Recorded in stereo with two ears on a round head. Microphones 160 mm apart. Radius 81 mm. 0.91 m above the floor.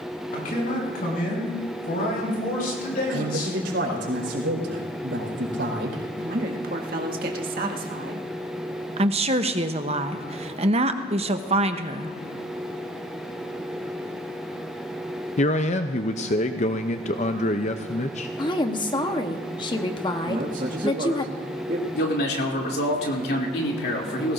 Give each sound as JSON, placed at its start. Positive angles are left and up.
{"t": 0.3, "sound": "a man speaking", "side_deg": 50, "distance_m": 6.0}
{"t": 3.1, "sound": "a man speaking", "side_deg": -70, "distance_m": 4.5}
{"t": 6.2, "sound": "a woman speaking", "side_deg": -55, "distance_m": 1.8}
{"t": 9.0, "sound": "a woman speaking", "side_deg": -35, "distance_m": 0.8}
{"t": 15.4, "sound": "a man speaking", "side_deg": 40, "distance_m": 0.6}
{"t": 18.4, "sound": "a woman speaking", "side_deg": 25, "distance_m": 1.2}
{"t": 20.2, "sound": "a man speaking", "side_deg": -45, "distance_m": 1.9}
{"t": 21.9, "sound": "a man speaking", "side_deg": 60, "distance_m": 3.0}